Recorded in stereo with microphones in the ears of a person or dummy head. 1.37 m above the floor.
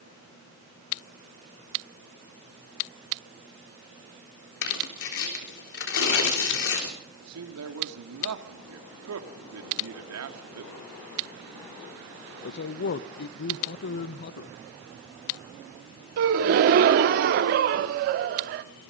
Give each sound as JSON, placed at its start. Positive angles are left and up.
{"t": 4.6, "sound": "tearing paper", "side_deg": 60, "distance_m": 3.5}
{"t": 7.2, "sound": "a man speaking", "side_deg": -85, "distance_m": 2.5}
{"t": 12.4, "sound": "a man speaking", "side_deg": 55, "distance_m": 0.9}
{"t": 16.2, "sound": "a gasp", "side_deg": -45, "distance_m": 1.1}